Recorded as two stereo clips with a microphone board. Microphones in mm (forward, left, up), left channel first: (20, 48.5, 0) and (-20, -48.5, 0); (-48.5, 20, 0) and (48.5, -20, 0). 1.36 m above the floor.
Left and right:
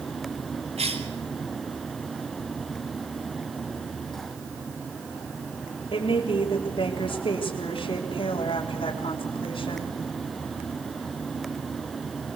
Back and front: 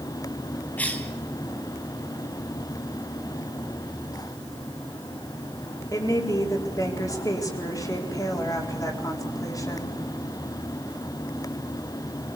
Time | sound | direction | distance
0.8 | a cough | 125° right | 3 m
5.9 | a woman speaking | 100° left | 4 m